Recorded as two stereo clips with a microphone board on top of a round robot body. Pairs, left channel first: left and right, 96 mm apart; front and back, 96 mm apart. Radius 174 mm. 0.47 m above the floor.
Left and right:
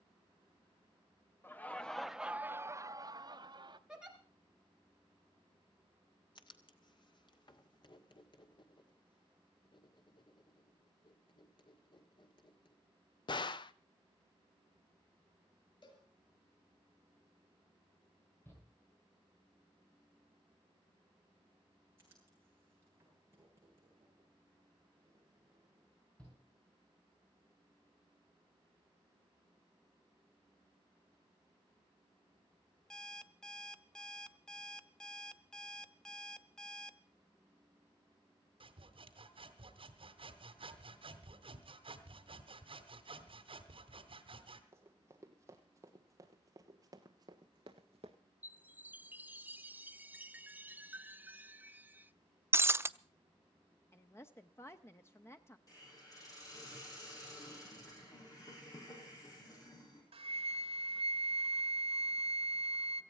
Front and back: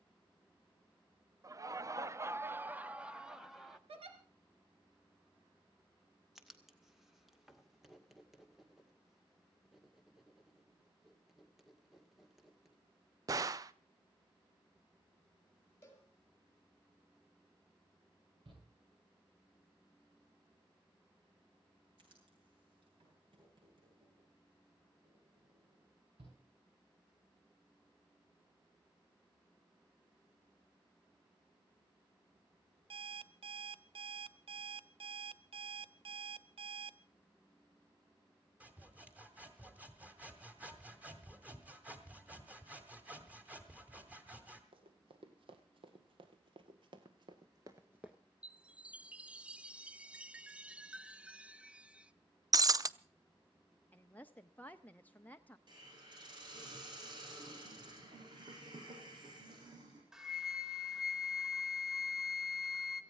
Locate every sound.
1.4 s laughter: 145° left, 0.9 m; by 3.8 s 90° right, 1.2 m
3.9 s a giggle: 170° right, 2 m
6.3 s writing: 95° left, 2 m
13.3 s a gunshot: 125° left, 0.5 m
15.8 s a cowbell: 65° left, 7 m
18.4 s a shout: 155° left, 8 m
22.0 s writing: 155° right, 8.5 m
26.2 s a shout: 170° left, 6 m
32.9 s an alarm clock: 175° left, 0.8 m
38.6 s sawing: 105° right, 2 m
44.7 s running footsteps: 155° right, 1.9 m; by 48.2 s 90° right, 0.5 m
48.4 s a chime: 125° right, 0.9 m
52.5 s breaking glass: 145° right, 0.8 m
53.9 s a woman speaking: 55° left, 1.1 m
55.7 s a hiss: 140° left, 5.5 m
60.1 s a flute: 95° right, 0.8 m